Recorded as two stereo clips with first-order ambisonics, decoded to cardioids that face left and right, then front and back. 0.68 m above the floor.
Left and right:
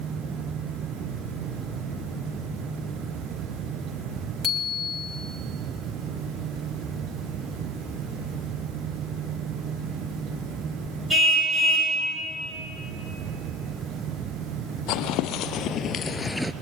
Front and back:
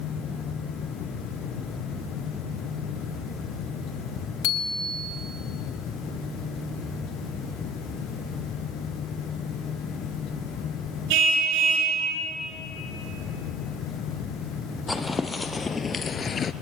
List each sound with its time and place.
4.4 s a bicycle bell: 20° left, 2.5 m
11.1 s a car horn: 170° right, 5.5 m
14.9 s footsteps: 80° left, 1.3 m; by 16.5 s 5° right, 0.6 m